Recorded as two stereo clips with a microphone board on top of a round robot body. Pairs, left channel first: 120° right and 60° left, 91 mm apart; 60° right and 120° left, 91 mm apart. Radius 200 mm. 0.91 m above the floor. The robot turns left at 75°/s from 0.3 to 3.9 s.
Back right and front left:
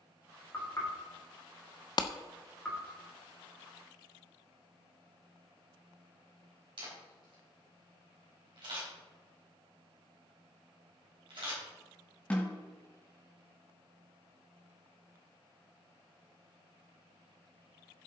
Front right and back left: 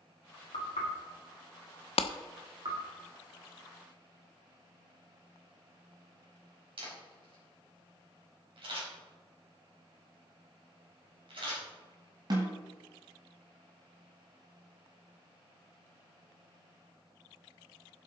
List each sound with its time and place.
0.5 s knocking: 45° right, 3.5 m; by 2.8 s 150° left, 3.5 m
2.0 s a clap: 75° right, 0.5 m; by 2.1 s 85° right, 0.5 m
6.8 s a camera shutter: 90° left, 4 m
12.3 s a snare drum: 165° left, 1.2 m